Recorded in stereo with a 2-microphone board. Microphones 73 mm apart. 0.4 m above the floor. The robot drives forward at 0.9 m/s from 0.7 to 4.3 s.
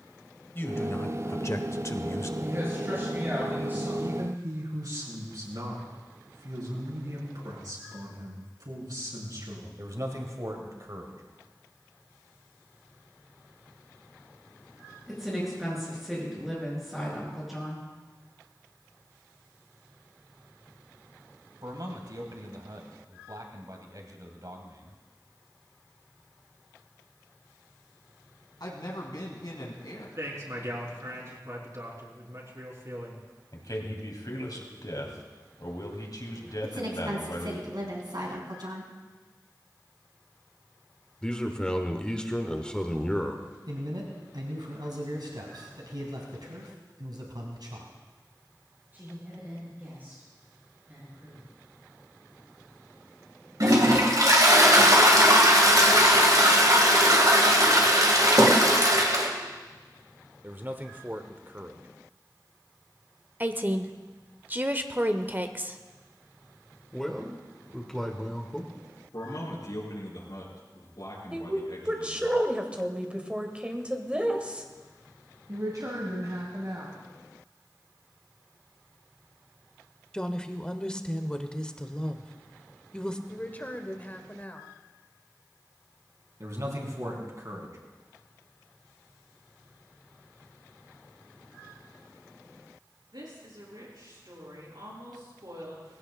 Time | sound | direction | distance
0.6 | a man speaking | 30° left (ahead or behind) | 1.5 m
2.4 | a man speaking | 30° right (ahead or behind) | 6.5 m
4.0 | a man speaking | 65° right (ahead or behind) | 5.5 m
9.8 | a man speaking | 50° right (ahead or behind) | 1.9 m
15.1 | a woman speaking | centre (ahead or behind) | 6.5 m
21.6 | a man speaking | 55° right (ahead or behind) | 1.9 m
28.6 | a man speaking | 70° left (ahead or behind) | 2.5 m
30.2 | a man speaking | 50° right (ahead or behind) | 4 m
33.5 | a man speaking | 60° left (ahead or behind) | 3 m
36.6 | a woman speaking | 75° right (ahead or behind) | 4 m
41.2 | a man speaking | 10° left (ahead or behind) | 1.2 m
43.7 | a man speaking | 70° right (ahead or behind) | 2.5 m
48.9 | a woman speaking | 25° right (ahead or behind) | 6.5 m
53.6 | a toilet flushing | 50° right (ahead or behind) | 2.5 m
60.4 | a man speaking | 25° right (ahead or behind) | 1.0 m
63.4 | a woman speaking | 25° right (ahead or behind) | 0.9 m
66.9 | a man speaking | 5° left (ahead or behind) | 1.4 m
69.1 | a man speaking | 60° left (ahead or behind) | 5.5 m
71.3 | a woman speaking | 15° right (ahead or behind) | 1.7 m
75.5 | a woman speaking | 55° right (ahead or behind) | 2 m
80.1 | a woman speaking | 10° left (ahead or behind) | 1.0 m
83.3 | a woman speaking | 25° left (ahead or behind) | 1.4 m
86.4 | a man speaking | 50° right (ahead or behind) | 3.5 m
93.1 | a woman speaking | 80° right | 9.5 m